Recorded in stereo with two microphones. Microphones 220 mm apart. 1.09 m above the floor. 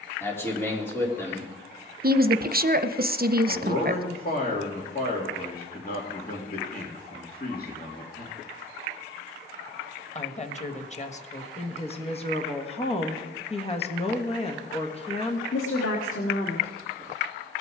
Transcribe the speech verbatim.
Achievements with them. He was the picture of fastidious A comfort. roaring fire in the fireplace could not prevent the ink from freezing on the paper. I ventured a jest with in his miserable home. He has no lamp or can. Mister Baxter nodded.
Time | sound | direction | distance
0.2 | a man speaking | 10° left (ahead or behind) | 3 m
2.0 | a woman speaking | 45° right (ahead or behind) | 0.6 m
3.5 | a man speaking | 40° left (ahead or behind) | 2 m
10.2 | a woman speaking | 30° left (ahead or behind) | 1.1 m
11.6 | a woman speaking | 25° left (ahead or behind) | 1.5 m
15.5 | a woman speaking | 65° left (ahead or behind) | 1.7 m